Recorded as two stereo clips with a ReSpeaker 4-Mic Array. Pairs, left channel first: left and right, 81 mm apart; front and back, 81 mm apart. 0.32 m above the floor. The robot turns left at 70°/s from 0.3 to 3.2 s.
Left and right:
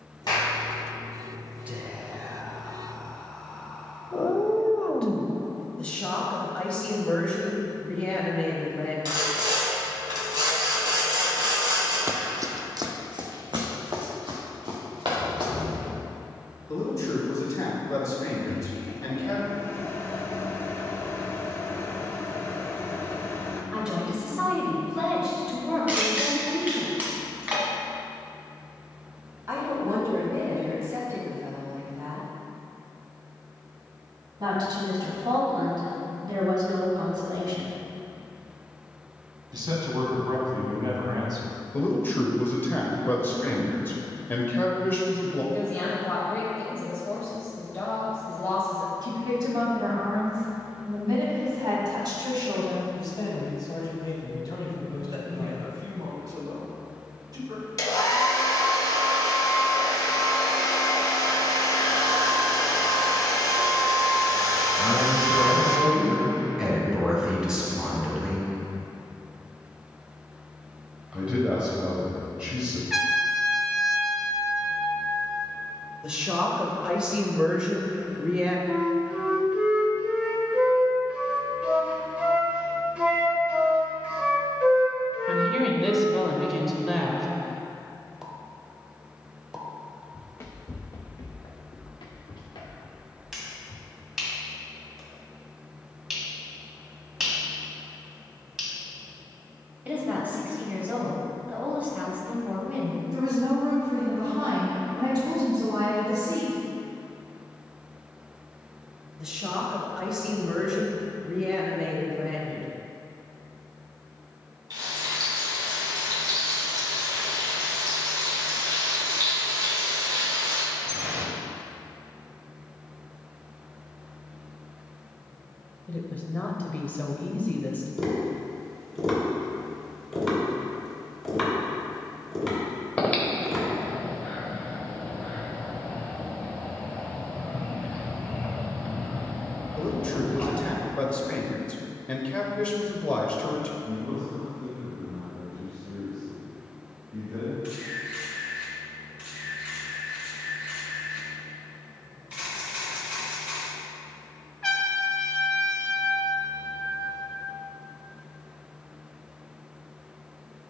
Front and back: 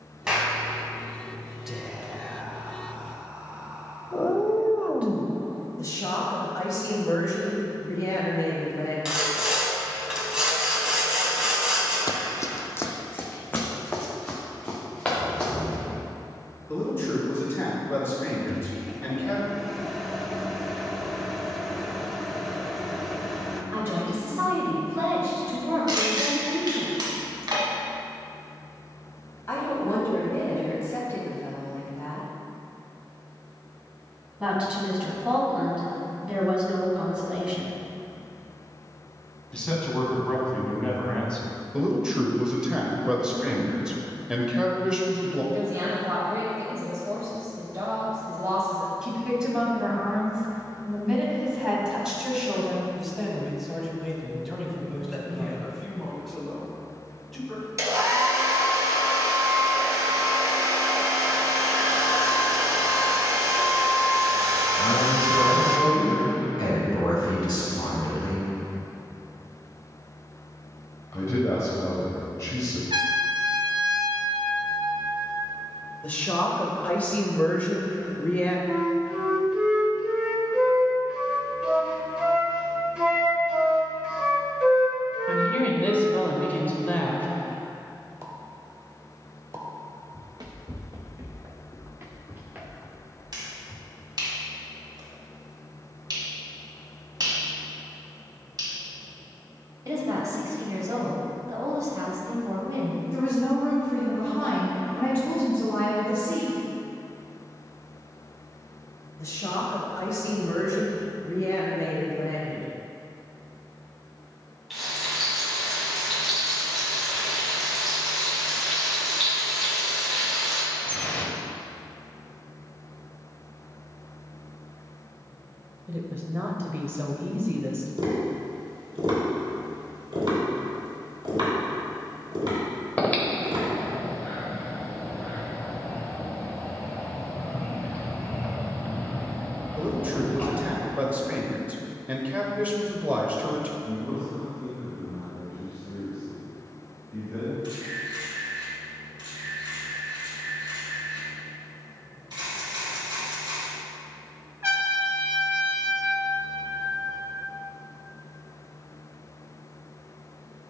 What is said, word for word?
The shock of icy immersion, reanimated leg. The little troop was attacked by the Spaniards and captured. I joined a society pledged to work for a better future. I don't wonder a bit at her accepting a fellow like that. But to Mister Falkland, there was no consolation. I sent to work abruptly but never answered. The little troop was attacked by the Spaniards, and Catfish was obliged. Veziano thought great things of his horses, his dogs, his losses. She picked him up in her arms, and the minute his head touched her shoulder... Miss Stanley and Sergeant Nathan returning from their Let me have a few moments alone. To prepare. I'm sorry, soldier, added Dorothy despondently. I did ask about her. She said. The shock of icy immersion, react. On hearing this, Bella began to laugh. It is about sixty years old, the oldest house in Fort Wayne. There was no room for him behind, and I told him to lie under the seat. The shock of icy immersion, reanimated Lanyard. But it was not to be so easy this time. The little troop was attacked by the Spaniards, and Catfish was obliged to return. You must not take her matter too seriously. Even.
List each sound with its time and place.
0.3 s a clap: 100° left, 2 m; by 0.5 s 85° left, 2 m
1.7 s whispering: 105° right, 0.9 m; by 5.1 s 150° left, 0.9 m
4.1 s a cat meowing: 50° left, 0.7 m
5.8 s a woman speaking: 20° left, 1.7 m
9.1 s sawing: 100° right, 1.7 m
12.1 s running footsteps: 30° right, 0.6 m; by 15.5 s 75° right, 3 m
15.2 s a cupboard door: 110° right, 2.5 m
16.7 s a man speaking: 55° left, 2.5 m
18.5 s a microwave: 90° left, 0.8 m
23.7 s a woman speaking: 160° right, 1.1 m
25.9 s crushing: 160° right, 1.6 m
29.5 s a woman speaking: 45° right, 2 m
34.4 s a woman speaking: 105° right, 2 m
39.5 s a man speaking: 75° right, 1.8 m
41.7 s a man speaking: 115° left, 1.2 m
45.5 s a woman speaking: 150° left, 1.4 m
49.0 s a woman speaking: 100° right, 2 m
53.0 s a man speaking: 95° left, 1.8 m
55.1 s a man speaking: 90° right, 2.5 m
57.8 s a hair dryer: 130° left, 1.4 m
64.8 s a man speaking: 10° right, 2.5 m
71.1 s a man speaking: 20° right, 1.3 m
72.9 s a trumpet: 175° right, 1.1 m
76.0 s a woman speaking: 30° right, 0.9 m
78.7 s a flute: 125° right, 1.2 m
85.3 s a woman speaking: 5° right, 1.0 m
88.2 s a pop: 165° right, 1.0 m
90.1 s running footsteps: 155° left, 1.3 m; by 93.9 s 95° left, 2.5 m
93.3 s a finger snap: 175° right, 2 m
99.8 s a woman speaking: 150° right, 1.6 m
103.1 s a woman speaking: 70° right, 2.5 m
109.2 s a woman speaking: 10° right, 1.7 m
114.7 s frying: 90° right, 2.5 m
120.7 s dripping: 55° right, 0.9 m
125.9 s a woman speaking: 145° left, 1.0 m
128.0 s tapping: straight behind, 2.5 m
133.0 s breathing: 40° left, 1.3 m
139.8 s a man speaking: 140° left, 1.0 m
143.8 s a man speaking: 110° right, 2.5 m
147.6 s a camera shutter: 160° right, 2.5 m
154.6 s a trumpet: 165° left, 1.7 m